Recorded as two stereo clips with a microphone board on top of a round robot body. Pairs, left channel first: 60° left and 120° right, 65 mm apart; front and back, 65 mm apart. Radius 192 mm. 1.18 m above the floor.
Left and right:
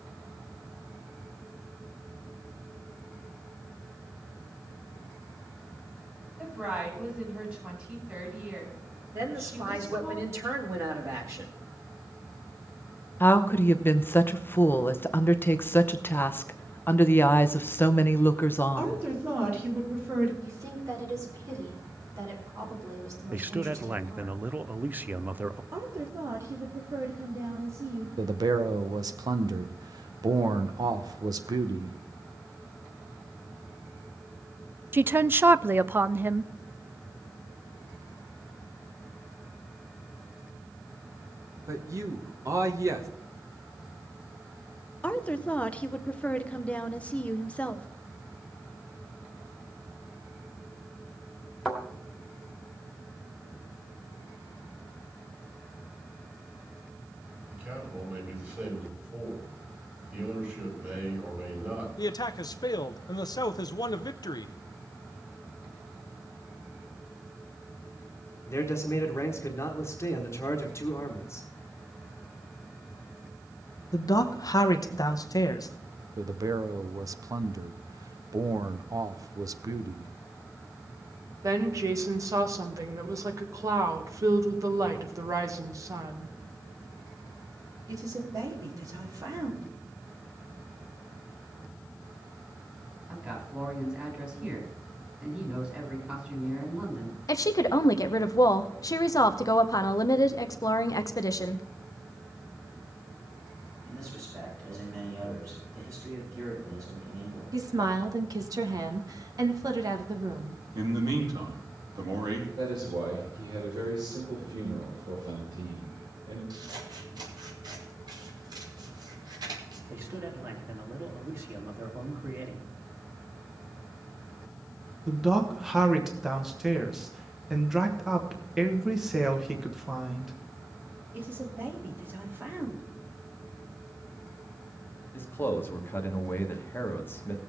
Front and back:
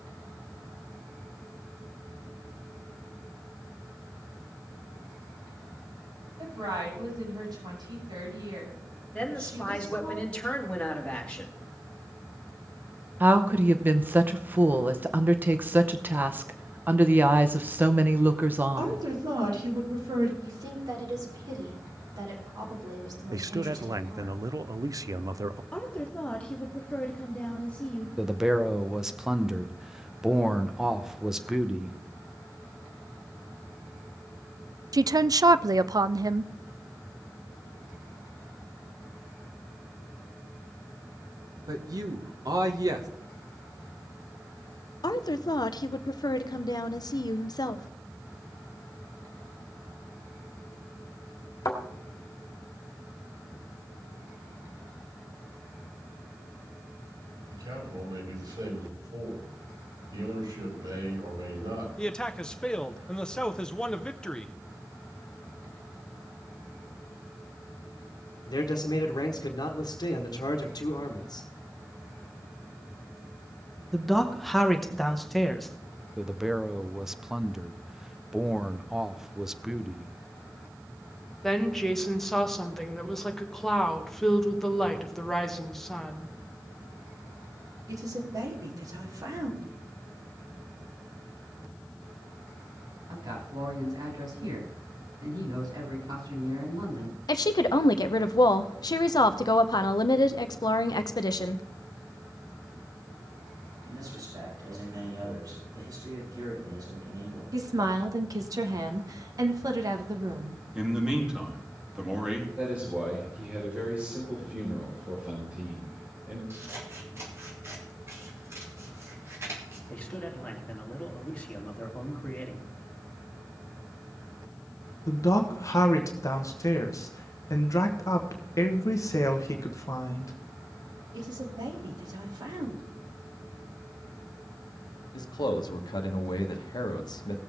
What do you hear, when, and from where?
6.4 s a woman speaking: 170° left, 6 m
9.1 s a woman speaking: 75° right, 2.5 m
13.2 s a woman speaking: 120° left, 0.8 m
18.8 s a woman speaking: straight behind, 4 m
20.4 s a woman speaking: 160° right, 4 m
23.3 s a man speaking: straight behind, 0.9 m
25.7 s a woman speaking: 70° right, 1.0 m
28.2 s a man speaking: 95° right, 0.8 m
34.9 s a woman speaking: 175° right, 0.6 m
41.7 s a man speaking: 160° right, 1.8 m
45.0 s a woman speaking: 10° right, 0.9 m
51.6 s a thud: 35° right, 1.7 m
57.5 s a man speaking: straight behind, 6.5 m
62.0 s a man speaking: 80° left, 0.6 m
68.5 s a man speaking: 10° left, 1.5 m
73.9 s a man speaking: 90° left, 0.8 m
76.2 s a man speaking: 95° right, 0.8 m
81.4 s a woman speaking: 85° right, 1.7 m
87.9 s a man speaking: 150° right, 3 m
93.1 s a man speaking: 170° left, 5.5 m
97.3 s a woman speaking: 25° left, 0.6 m
103.8 s a man speaking: 160° right, 8 m
107.5 s a woman speaking: 150° right, 1.6 m
110.8 s a man speaking: 100° right, 3 m
112.6 s a man speaking: 115° right, 4 m
116.5 s scissors: 130° right, 2.5 m
119.9 s a man speaking: 70° right, 2.5 m
125.1 s a man speaking: 35° right, 1.2 m
131.1 s a man speaking: straight behind, 2.5 m
135.1 s a man speaking: straight ahead, 1.3 m